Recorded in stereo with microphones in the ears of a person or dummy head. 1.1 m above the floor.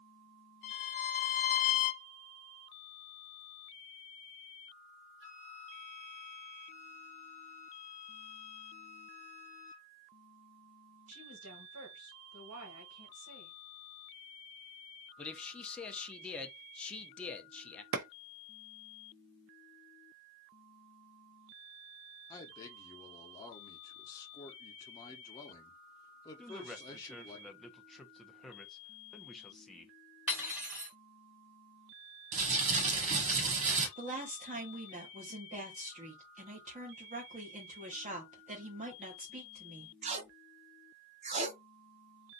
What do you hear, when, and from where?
0.6 s a violin: 35° left (ahead or behind), 0.8 m
5.2 s a flute: 70° right (ahead or behind), 1.0 m
11.1 s a woman speaking: 65° right (ahead or behind), 1.4 m
15.2 s a man speaking: 10° left (ahead or behind), 0.6 m
17.9 s a clap: 65° right (ahead or behind), 0.5 m
22.3 s a man speaking: 20° left (ahead or behind), 0.8 m
26.4 s a man speaking: 5° left (ahead or behind), 0.6 m
30.3 s cutlery clinking: 10° right (ahead or behind), 0.6 m
32.3 s crumpling: 40° right (ahead or behind), 1.0 m
34.0 s a woman speaking: 30° right (ahead or behind), 1.1 m
40.0 s tape being pulled: 30° right (ahead or behind), 0.6 m